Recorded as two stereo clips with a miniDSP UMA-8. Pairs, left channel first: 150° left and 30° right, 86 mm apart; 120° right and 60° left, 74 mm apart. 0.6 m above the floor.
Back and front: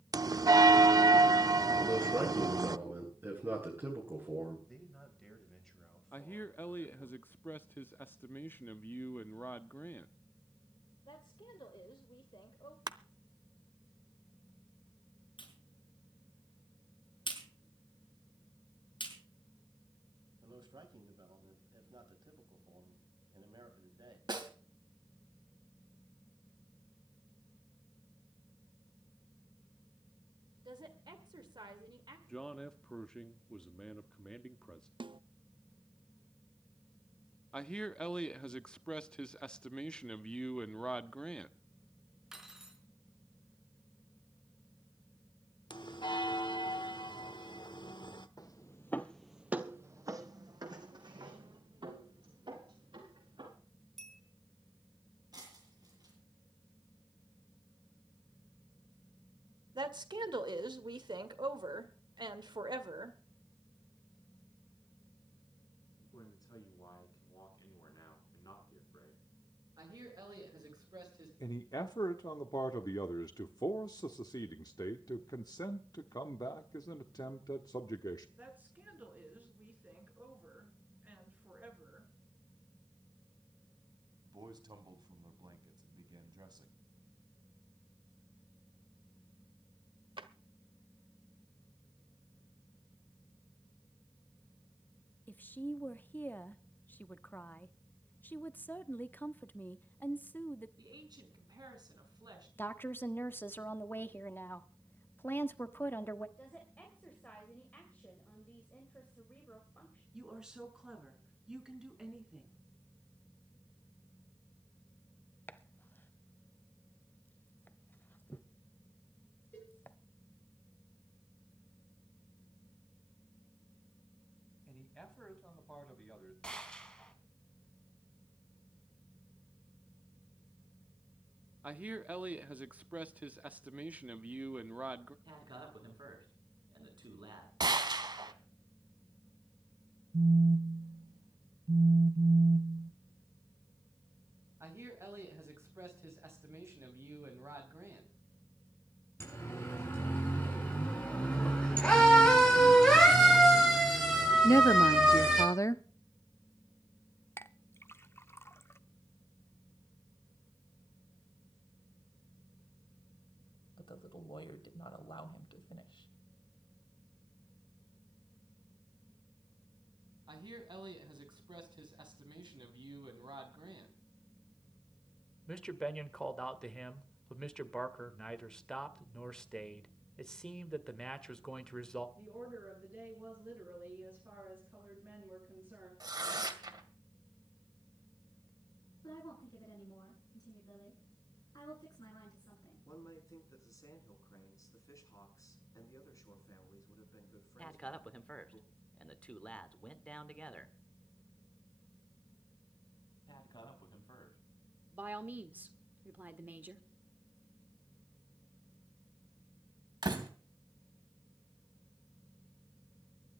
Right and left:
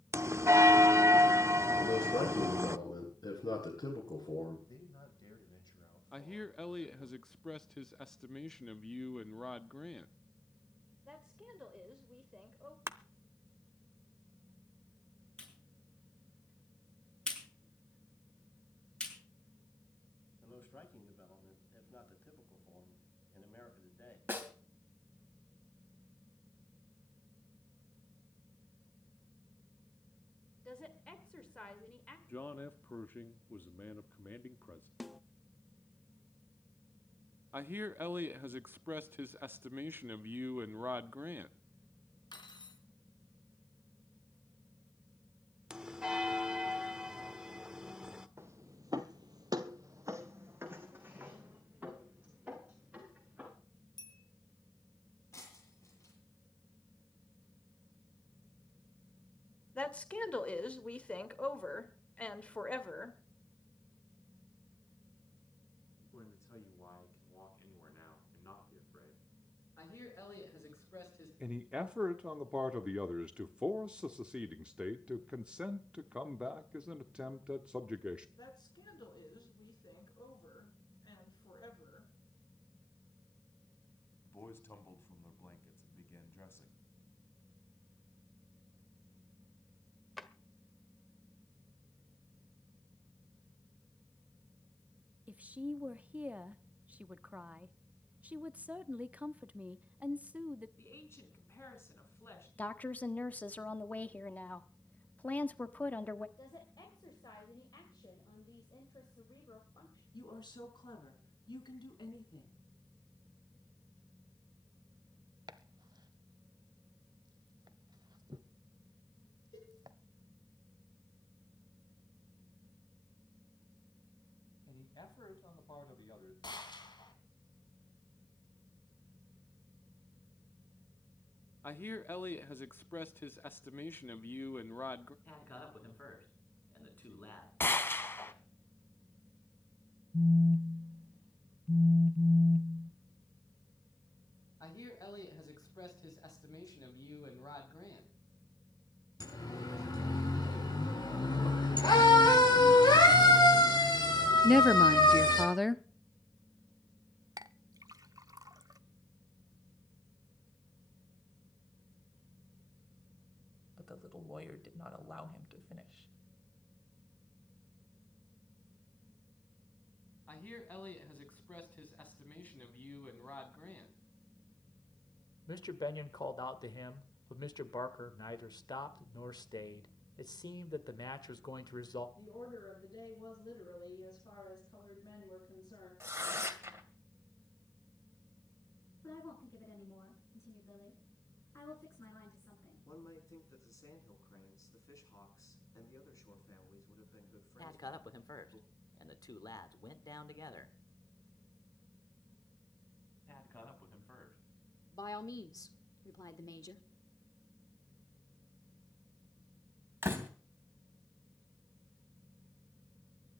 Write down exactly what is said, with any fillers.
Most likely resettlement, if not the typical form. They did not dare to venture out. I hear Elliot has expressed his estimation of you and Rod Grant. That scandal is, we think, oh... The most striking development, if not the typical form, in America today. Does it exercise any action? John F. Pershing was a man of commanding presence. I hear Elliot has expressed his estimation of you and Rod Grant. That scandal is, we think, over and forever. I'm going to tell you why I can walk anywhere now and not be afraid. I hear Elliot has expressed his... Any effort on the part of the others to force a seceding state to consent to come back is an attempt at subjugation. That scandal is, we think, over and forever. The boys tumbled from their blankets and began dressing. If she were here, she would cry. She would certainly comfort me and soothe the... The ancient comparison of flesh. Doctors and nurses are on the way here now. Plans were put under what... Does it exercise any action on these intracerebral functions? You are so clever. You can do anything. Any effort on the part of the others. I hear Elliot has expressed his estimation of you and Rod Grant. Pat caught up with him first, and the two laughed. I hear Elliot has expressed his estimation of you and Rod Grant. Never mind, dear father. But the little lawyer did not allow him to finish. I hear Elliot has expressed his estimation of you and Rod Grant. Mister Benyon called out to him, but Mister Barker neither stopped nor stayed. It seemed that the match was going to result. The order of the day was literally, as far as colored men were concerned. But I won't think of it anymore, continued Lily. I will fix my mind to something. One might think that the sandhill cranes, the fish hawks, and the other shore families would have been good friends. Dad caught up with him first, and the two lads went down together. Dad caught up with him first. By all means, replied the Major.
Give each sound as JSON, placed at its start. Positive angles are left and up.
{"t": 0.1, "sound": "a bell", "azimuth_deg": 10, "distance_m": 0.5}
{"t": 1.8, "sound": "a man speaking", "azimuth_deg": -95, "distance_m": 8.5}
{"t": 4.7, "sound": "a man speaking", "azimuth_deg": -125, "distance_m": 3.5}
{"t": 6.1, "sound": "a man speaking", "azimuth_deg": 165, "distance_m": 0.6}
{"t": 11.1, "sound": "a woman speaking", "azimuth_deg": 140, "distance_m": 1.8}
{"t": 12.9, "sound": "crushing", "azimuth_deg": 5, "distance_m": 0.8}
{"t": 15.4, "sound": "a clap", "azimuth_deg": 160, "distance_m": 7.5}
{"t": 20.4, "sound": "a man speaking", "azimuth_deg": -55, "distance_m": 4.0}
{"t": 24.3, "sound": "a snare drum", "azimuth_deg": 0, "distance_m": 3.0}
{"t": 30.6, "sound": "a woman speaking", "azimuth_deg": -45, "distance_m": 2.5}
{"t": 32.3, "sound": "a man speaking", "azimuth_deg": -140, "distance_m": 0.9}
{"t": 35.0, "sound": "a snare drum", "azimuth_deg": -30, "distance_m": 0.6}
{"t": 37.5, "sound": "a man speaking", "azimuth_deg": 80, "distance_m": 0.8}
{"t": 42.3, "sound": "cutlery clinking", "azimuth_deg": -115, "distance_m": 4.0}
{"t": 45.7, "sound": "a bell", "azimuth_deg": 140, "distance_m": 1.2}
{"t": 48.4, "sound": "footsteps", "azimuth_deg": 110, "distance_m": 1.6}
{"t": 54.0, "sound": "a bell", "azimuth_deg": -125, "distance_m": 4.5}
{"t": 55.3, "sound": "breaking glass", "azimuth_deg": -70, "distance_m": 8.5}
{"t": 59.8, "sound": "a woman speaking", "azimuth_deg": -50, "distance_m": 1.9}
{"t": 66.0, "sound": "a man speaking", "azimuth_deg": -170, "distance_m": 5.5}
{"t": 69.8, "sound": "a man speaking", "azimuth_deg": -65, "distance_m": 10.0}
{"t": 71.4, "sound": "a man speaking", "azimuth_deg": 135, "distance_m": 1.1}
{"t": 78.4, "sound": "a woman speaking", "azimuth_deg": -100, "distance_m": 6.5}
{"t": 84.2, "sound": "a man speaking", "azimuth_deg": -65, "distance_m": 3.5}
{"t": 90.2, "sound": "a drawer", "azimuth_deg": -30, "distance_m": 1.3}
{"t": 95.3, "sound": "a woman speaking", "azimuth_deg": 110, "distance_m": 0.9}
{"t": 100.8, "sound": "a woman speaking", "azimuth_deg": -65, "distance_m": 5.5}
{"t": 102.6, "sound": "a woman speaking", "azimuth_deg": -170, "distance_m": 1.4}
{"t": 106.4, "sound": "a woman speaking", "azimuth_deg": -140, "distance_m": 3.0}
{"t": 110.1, "sound": "a woman speaking", "azimuth_deg": -115, "distance_m": 6.0}
{"t": 115.5, "sound": "chopping", "azimuth_deg": 85, "distance_m": 0.9}
{"t": 119.5, "sound": "a cowbell", "azimuth_deg": -140, "distance_m": 8.5}
{"t": 124.7, "sound": "a man speaking", "azimuth_deg": -130, "distance_m": 4.5}
{"t": 126.4, "sound": "a gunshot", "azimuth_deg": -130, "distance_m": 3.0}
{"t": 131.6, "sound": "a man speaking", "azimuth_deg": -90, "distance_m": 1.1}
{"t": 135.2, "sound": "a man speaking", "azimuth_deg": -55, "distance_m": 7.5}
{"t": 137.6, "sound": "a gunshot", "azimuth_deg": -60, "distance_m": 1.2}
{"t": 140.1, "sound": "a phone buzzing", "azimuth_deg": -10, "distance_m": 0.6}
{"t": 144.6, "sound": "a man speaking", "azimuth_deg": -85, "distance_m": 4.5}
{"t": 149.2, "sound": "a siren", "azimuth_deg": -150, "distance_m": 7.0}
{"t": 154.4, "sound": "a woman speaking", "azimuth_deg": 150, "distance_m": 0.7}
{"t": 157.4, "sound": "a clink", "azimuth_deg": 90, "distance_m": 0.6}
{"t": 163.8, "sound": "a woman speaking", "azimuth_deg": 150, "distance_m": 2.5}
{"t": 170.3, "sound": "a man speaking", "azimuth_deg": -50, "distance_m": 4.0}
{"t": 175.5, "sound": "a man speaking", "azimuth_deg": -130, "distance_m": 1.9}
{"t": 182.2, "sound": "a woman speaking", "azimuth_deg": -95, "distance_m": 8.0}
{"t": 186.0, "sound": "tearing paper", "azimuth_deg": 5, "distance_m": 2.0}
{"t": 189.0, "sound": "a woman speaking", "azimuth_deg": -170, "distance_m": 7.0}
{"t": 192.8, "sound": "a man speaking", "azimuth_deg": -160, "distance_m": 6.5}
{"t": 197.6, "sound": "a man speaking", "azimuth_deg": -135, "distance_m": 1.7}
{"t": 203.3, "sound": "a man speaking", "azimuth_deg": 175, "distance_m": 5.0}
{"t": 204.9, "sound": "a woman speaking", "azimuth_deg": -95, "distance_m": 1.5}
{"t": 210.0, "sound": "a door slam", "azimuth_deg": 0, "distance_m": 3.0}